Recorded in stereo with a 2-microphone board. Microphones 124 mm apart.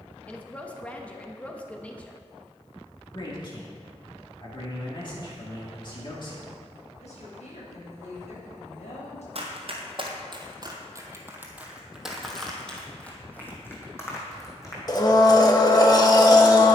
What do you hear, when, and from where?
0.3 s a woman speaking: 10° left (ahead or behind), 1.2 m
3.1 s a man speaking: 45° left (ahead or behind), 2 m
7.0 s a woman speaking: 80° left, 4 m
9.3 s running footsteps: 60° right (ahead or behind), 1.9 m; by 14.8 s 30° left (ahead or behind), 3 m
14.9 s a blender: 35° left (ahead or behind), 1.1 m